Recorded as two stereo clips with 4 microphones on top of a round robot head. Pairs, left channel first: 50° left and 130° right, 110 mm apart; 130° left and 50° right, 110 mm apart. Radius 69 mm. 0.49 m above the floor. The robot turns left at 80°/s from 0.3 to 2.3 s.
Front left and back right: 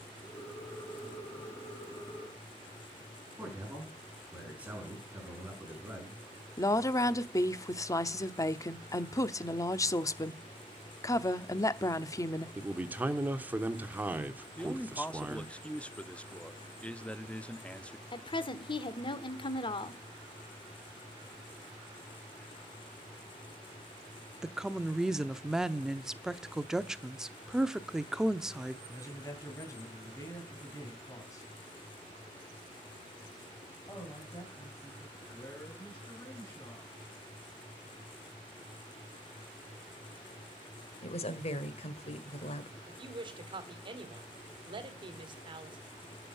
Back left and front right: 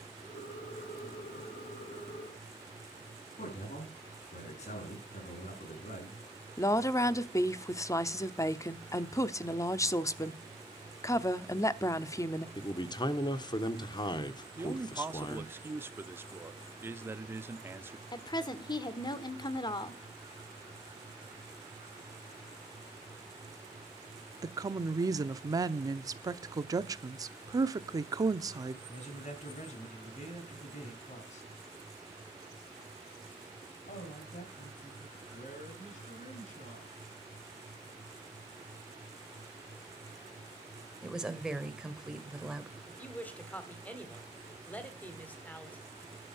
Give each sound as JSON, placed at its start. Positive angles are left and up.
{"t": 3.4, "sound": "a man speaking", "azimuth_deg": 155, "distance_m": 6.0}
{"t": 6.6, "sound": "a woman speaking", "azimuth_deg": 90, "distance_m": 0.8}
{"t": 12.6, "sound": "a man speaking", "azimuth_deg": 160, "distance_m": 1.1}
{"t": 14.6, "sound": "a man speaking", "azimuth_deg": -15, "distance_m": 0.8}
{"t": 18.1, "sound": "a woman speaking", "azimuth_deg": 85, "distance_m": 1.3}
{"t": 24.4, "sound": "a woman speaking", "azimuth_deg": -50, "distance_m": 0.8}
{"t": 28.9, "sound": "a man speaking", "azimuth_deg": 115, "distance_m": 3.5}
{"t": 33.9, "sound": "a woman speaking", "azimuth_deg": 115, "distance_m": 3.5}
{"t": 35.3, "sound": "a man speaking", "azimuth_deg": 110, "distance_m": 7.5}
{"t": 41.0, "sound": "a woman speaking", "azimuth_deg": 35, "distance_m": 1.9}
{"t": 42.9, "sound": "a woman speaking", "azimuth_deg": -160, "distance_m": 2.0}